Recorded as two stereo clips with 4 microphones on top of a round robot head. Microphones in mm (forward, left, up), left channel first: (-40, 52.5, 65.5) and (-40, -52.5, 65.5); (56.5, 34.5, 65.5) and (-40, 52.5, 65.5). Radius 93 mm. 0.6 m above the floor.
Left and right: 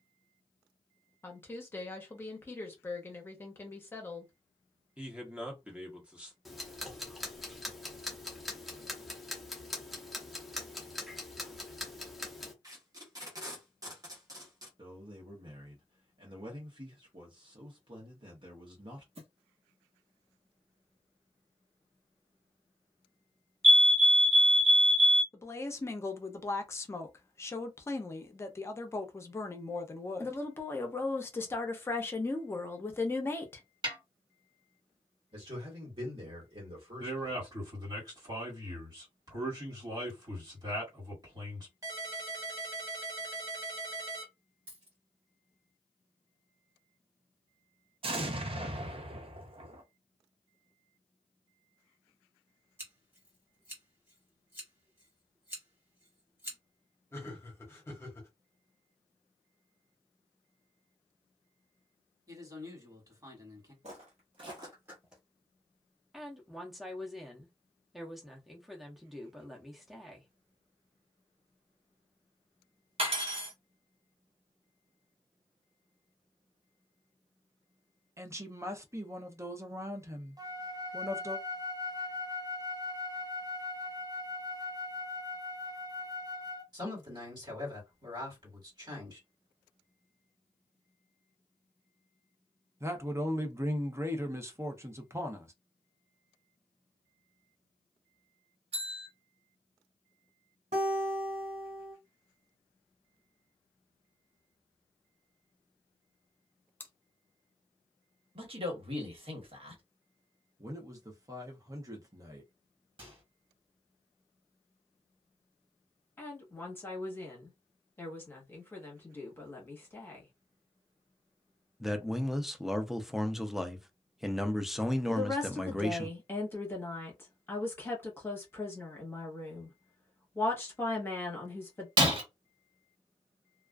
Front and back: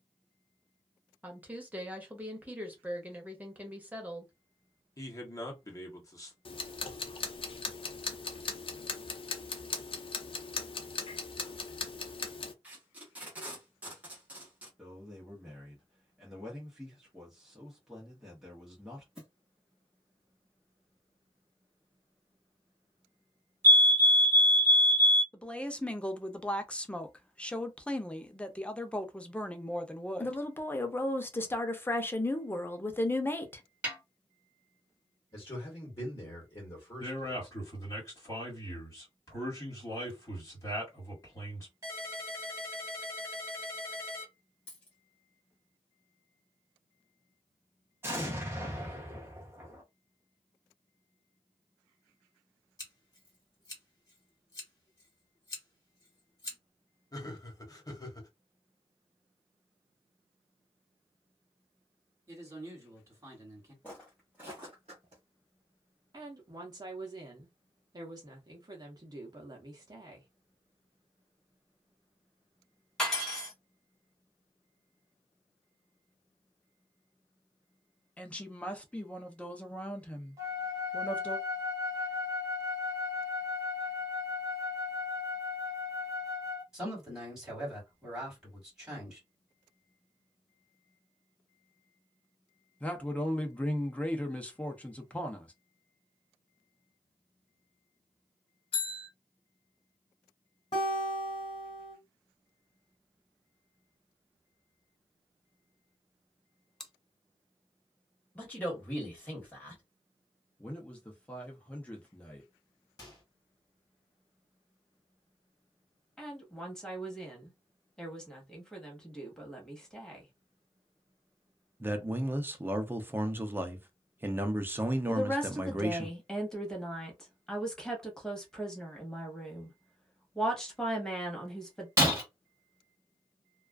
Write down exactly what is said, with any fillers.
On Tuesday, I shall be in Petersburg, and everything can be settled. He had not been able to... So they were married, and the wedding feast was so splendid that there was not... The blaze mingled with the black smoke, showed plainly that the other boat was burning more than wood. The little boy arose to start afresh a new world with a new mate. As to having been there in the first Thereafter, place, for the next five years, Pershing's life was that of a plains... It is unusual to find an encampment. And once I was in, there was nothing for them to do but let me stay. And she must be one of those around him. One of the... Some of the names, however, were afterwards changed. That would only bring greater misfortunes upon us. But you don't really think that. When it was the five hundredth night. And once I was in, there was nothing for them to do but let me stay. That wingless, larval forms of life, in numbers so enormous that migration... The rest of the day, and through the night, I was kept a close prisoner in my room, watched by a man on whose...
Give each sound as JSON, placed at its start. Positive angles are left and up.
{"t": 1.2, "sound": "a woman speaking", "azimuth_deg": 120, "distance_m": 0.9}
{"t": 5.0, "sound": "a man speaking", "azimuth_deg": -20, "distance_m": 0.9}
{"t": 6.5, "sound": "ticking", "azimuth_deg": 0, "distance_m": 0.6}
{"t": 12.6, "sound": "tape being pulled", "azimuth_deg": -125, "distance_m": 1.1}
{"t": 14.8, "sound": "a man speaking", "azimuth_deg": -105, "distance_m": 0.8}
{"t": 19.1, "sound": "footsteps", "azimuth_deg": -105, "distance_m": 1.1}
{"t": 23.6, "sound": "a fire alarm", "azimuth_deg": 170, "distance_m": 1.7}
{"t": 25.3, "sound": "a woman speaking", "azimuth_deg": 55, "distance_m": 0.6}
{"t": 30.2, "sound": "a woman speaking", "azimuth_deg": 40, "distance_m": 0.7}
{"t": 33.8, "sound": "a snare drum", "azimuth_deg": -120, "distance_m": 1.4}
{"t": 35.3, "sound": "a man speaking", "azimuth_deg": -65, "distance_m": 1.3}
{"t": 37.0, "sound": "a man speaking", "azimuth_deg": -55, "distance_m": 1.7}
{"t": 41.8, "sound": "a ringtone", "azimuth_deg": -140, "distance_m": 1.1}
{"t": 44.7, "sound": "a dropped coin", "azimuth_deg": -45, "distance_m": 1.3}
{"t": 48.0, "sound": "an explosion", "azimuth_deg": -120, "distance_m": 0.6}
{"t": 52.8, "sound": "scissors", "azimuth_deg": -35, "distance_m": 1.6}
{"t": 57.1, "sound": "laughter", "azimuth_deg": 30, "distance_m": 1.0}
{"t": 62.3, "sound": "a man speaking", "azimuth_deg": -135, "distance_m": 1.4}
{"t": 63.8, "sound": "footsteps", "azimuth_deg": -85, "distance_m": 1.2}
{"t": 66.1, "sound": "a woman speaking", "azimuth_deg": 180, "distance_m": 0.7}
{"t": 73.0, "sound": "cutlery clinking", "azimuth_deg": -95, "distance_m": 0.8}
{"t": 78.2, "sound": "a woman speaking", "azimuth_deg": -70, "distance_m": 0.6}
{"t": 80.4, "sound": "a flute", "azimuth_deg": -140, "distance_m": 0.6}
{"t": 86.7, "sound": "a man speaking", "azimuth_deg": -110, "distance_m": 1.7}
{"t": 92.8, "sound": "a man speaking", "azimuth_deg": -70, "distance_m": 0.6}
{"t": 98.7, "sound": "a bell", "azimuth_deg": -50, "distance_m": 1.1}
{"t": 100.7, "sound": "a guitar", "azimuth_deg": -60, "distance_m": 1.4}
{"t": 106.8, "sound": "chewing", "azimuth_deg": 65, "distance_m": 0.7}
{"t": 108.3, "sound": "a man speaking", "azimuth_deg": -85, "distance_m": 1.3}
{"t": 110.6, "sound": "a man speaking", "azimuth_deg": -75, "distance_m": 0.7}
{"t": 113.0, "sound": "a microwave", "azimuth_deg": -55, "distance_m": 1.5}
{"t": 116.2, "sound": "a woman speaking", "azimuth_deg": 60, "distance_m": 1.2}
{"t": 121.8, "sound": "a man speaking", "azimuth_deg": -175, "distance_m": 0.6}
{"t": 125.1, "sound": "a woman speaking", "azimuth_deg": 60, "distance_m": 1.1}
{"t": 132.0, "sound": "breaking glass", "azimuth_deg": -125, "distance_m": 1.6}